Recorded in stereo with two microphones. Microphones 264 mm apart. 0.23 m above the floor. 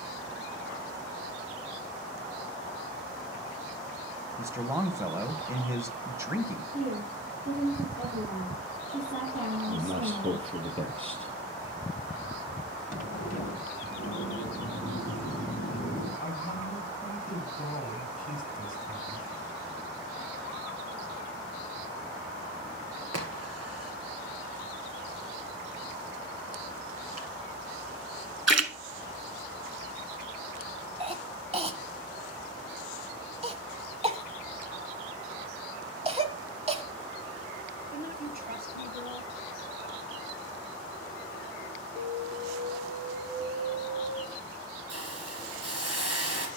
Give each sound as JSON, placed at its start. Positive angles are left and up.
{"t": 4.4, "sound": "a man speaking", "side_deg": -10, "distance_m": 1.0}
{"t": 6.7, "sound": "a woman speaking", "side_deg": -60, "distance_m": 6.0}
{"t": 9.7, "sound": "a man speaking", "side_deg": -25, "distance_m": 4.5}
{"t": 12.9, "sound": "a sliding door", "side_deg": 35, "distance_m": 1.6}
{"t": 16.2, "sound": "a man speaking", "side_deg": 30, "distance_m": 1.9}
{"t": 23.1, "sound": "a crack", "side_deg": -70, "distance_m": 1.6}
{"t": 28.5, "sound": "a splash", "side_deg": -70, "distance_m": 0.9}
{"t": 31.0, "sound": "a cough", "side_deg": -25, "distance_m": 1.2}
{"t": 37.9, "sound": "a woman speaking", "side_deg": -35, "distance_m": 1.2}
{"t": 42.0, "sound": "an alarm", "side_deg": -55, "distance_m": 8.5}
{"t": 44.9, "sound": "a hiss", "side_deg": -70, "distance_m": 3.5}